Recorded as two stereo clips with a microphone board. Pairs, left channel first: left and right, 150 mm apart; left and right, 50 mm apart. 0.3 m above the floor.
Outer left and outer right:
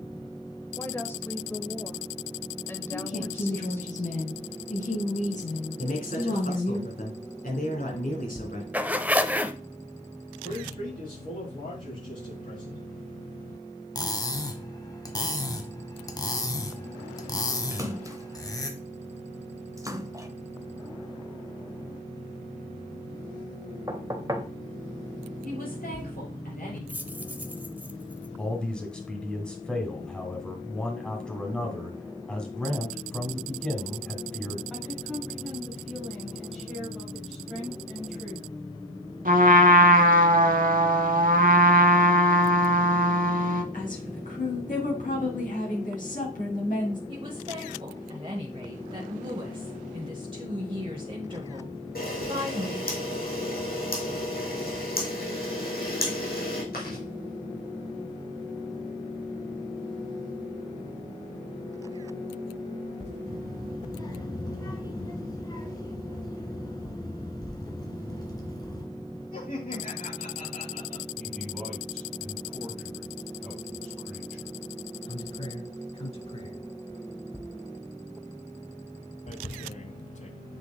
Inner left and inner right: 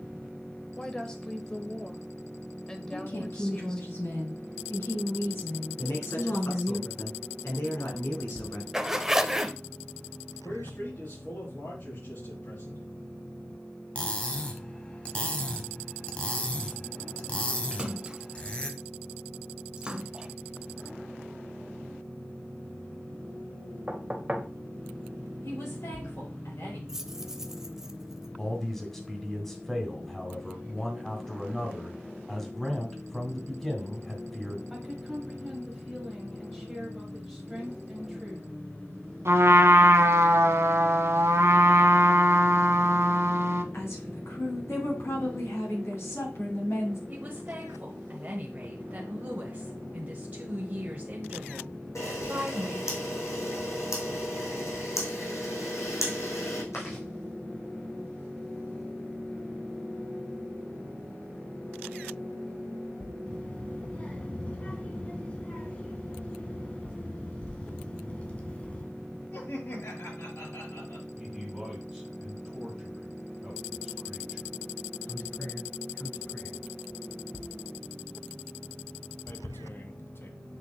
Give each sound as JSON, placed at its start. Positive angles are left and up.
{"t": 0.8, "sound": "a woman speaking", "side_deg": 15, "distance_m": 0.9}
{"t": 2.9, "sound": "a woman speaking", "side_deg": 55, "distance_m": 3.0}
{"t": 5.8, "sound": "a man speaking", "side_deg": 65, "distance_m": 2.5}
{"t": 8.7, "sound": "a zipper", "side_deg": -10, "distance_m": 0.5}
{"t": 10.4, "sound": "a man speaking", "side_deg": 65, "distance_m": 5.0}
{"t": 13.9, "sound": "cutlery clinking", "side_deg": 25, "distance_m": 1.0}
{"t": 17.7, "sound": "a splash", "side_deg": -20, "distance_m": 0.6}
{"t": 23.9, "sound": "knocking", "side_deg": -25, "distance_m": 1.0}
{"t": 25.4, "sound": "a woman speaking", "side_deg": 80, "distance_m": 5.0}
{"t": 26.9, "sound": "keys jangling", "side_deg": -10, "distance_m": 0.6}
{"t": 28.4, "sound": "a man speaking", "side_deg": 5, "distance_m": 2.0}
{"t": 34.7, "sound": "a woman speaking", "side_deg": 0, "distance_m": 1.4}
{"t": 39.2, "sound": "a trumpet", "side_deg": -70, "distance_m": 0.8}
{"t": 43.7, "sound": "a woman speaking", "side_deg": 65, "distance_m": 3.0}
{"t": 47.1, "sound": "a woman speaking", "side_deg": -35, "distance_m": 1.2}
{"t": 52.0, "sound": "a camera shutter", "side_deg": 85, "distance_m": 2.5}
{"t": 56.7, "sound": "chewing", "side_deg": 90, "distance_m": 3.0}
{"t": 63.3, "sound": "a child speaking", "side_deg": 25, "distance_m": 2.5}
{"t": 69.3, "sound": "laughter", "side_deg": 70, "distance_m": 6.0}
{"t": 71.2, "sound": "a man speaking", "side_deg": 0, "distance_m": 1.8}
{"t": 75.0, "sound": "a man speaking", "side_deg": 45, "distance_m": 3.5}
{"t": 79.3, "sound": "tearing paper", "side_deg": 55, "distance_m": 0.8}